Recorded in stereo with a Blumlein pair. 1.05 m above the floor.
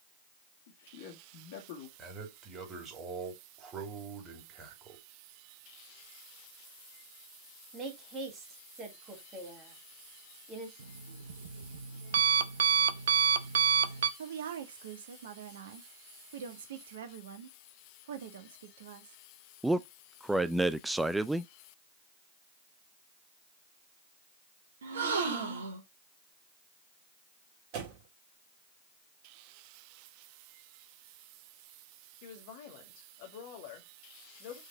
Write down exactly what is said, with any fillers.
She has never... At it, the others all crowed and cackled. Make haste, said Courfeyrac. In But we are exclusive, Mother and I. We don't speak to everyone, or they don't speak to us. Look, cried Ned excitedly. He was violent, a brawler. No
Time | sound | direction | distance
0.7 | a man speaking | 55° left | 1.6 m
2.0 | a man speaking | 25° right | 3.5 m
7.7 | a woman speaking | 20° right | 3 m
10.8 | an alarm clock | 65° right | 0.6 m
14.2 | a woman speaking | 60° right | 1.4 m
19.6 | a man speaking | 5° right | 0.5 m
24.8 | a gasp | 65° right | 1.8 m
27.7 | a door slam | 45° right | 2.5 m
32.2 | a woman speaking | 50° left | 2.0 m